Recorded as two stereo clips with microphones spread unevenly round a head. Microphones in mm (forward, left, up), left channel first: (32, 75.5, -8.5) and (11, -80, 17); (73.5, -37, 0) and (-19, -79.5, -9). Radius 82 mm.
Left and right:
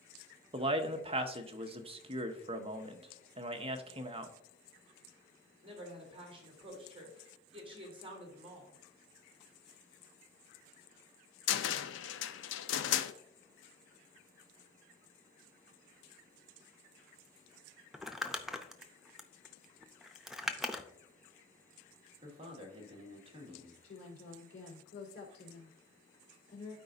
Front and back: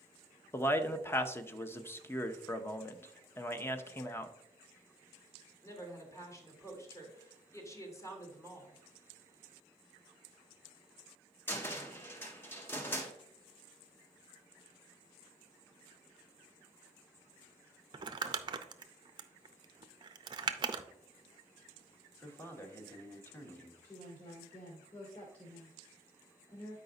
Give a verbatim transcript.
The light in the passage was obscured for a moment, and my aunt came out. Never had a passion approached her, yet she had sounded them all. Her father is in an eternity. She went on again, close up to him, and her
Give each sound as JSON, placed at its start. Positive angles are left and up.
{"t": 0.5, "sound": "a man speaking", "azimuth_deg": -40, "distance_m": 0.9}
{"t": 5.6, "sound": "a woman speaking", "azimuth_deg": -40, "distance_m": 3.0}
{"t": 11.5, "sound": "a cupboard door", "azimuth_deg": 100, "distance_m": 0.6}
{"t": 17.9, "sound": "crumpling", "azimuth_deg": -170, "distance_m": 0.5}
{"t": 22.2, "sound": "a man speaking", "azimuth_deg": -40, "distance_m": 2.0}
{"t": 23.8, "sound": "a woman speaking", "azimuth_deg": 105, "distance_m": 3.5}